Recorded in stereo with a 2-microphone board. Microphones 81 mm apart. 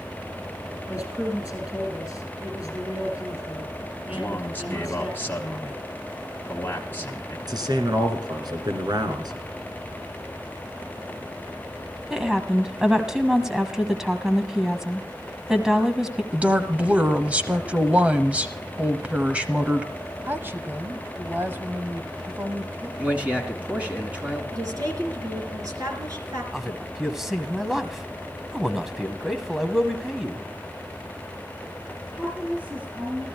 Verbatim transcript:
As Prudence had told us, it was the real country. Florence gave up suddenly, collapsing. It's the same in all the clubs. I've been the rounds. It happened about two months after the talk on the piazza that Dolly was being... The dark blur on the spectral lines, old Parrish muttered. How'd she been? The wise woman you've only killed? When she acted Portia in the trial. It is taken to be an established fact. Avila, you have saved my life. I will not be ungrateful. I will repay you. Happiness is only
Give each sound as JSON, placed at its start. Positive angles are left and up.
{"t": 0.9, "sound": "a man speaking", "side_deg": -20, "distance_m": 5.5}
{"t": 4.1, "sound": "a man speaking", "side_deg": 20, "distance_m": 1.4}
{"t": 7.5, "sound": "a man speaking", "side_deg": -60, "distance_m": 2.5}
{"t": 12.1, "sound": "a woman speaking", "side_deg": -5, "distance_m": 1.4}
{"t": 16.3, "sound": "a woman speaking", "side_deg": -15, "distance_m": 0.9}
{"t": 20.2, "sound": "a woman speaking", "side_deg": -25, "distance_m": 1.0}
{"t": 23.0, "sound": "a man speaking", "side_deg": -15, "distance_m": 2.5}
{"t": 24.5, "sound": "a woman speaking", "side_deg": -50, "distance_m": 4.0}
{"t": 26.5, "sound": "a man speaking", "side_deg": -5, "distance_m": 1.2}
{"t": 32.1, "sound": "a woman speaking", "side_deg": -20, "distance_m": 5.5}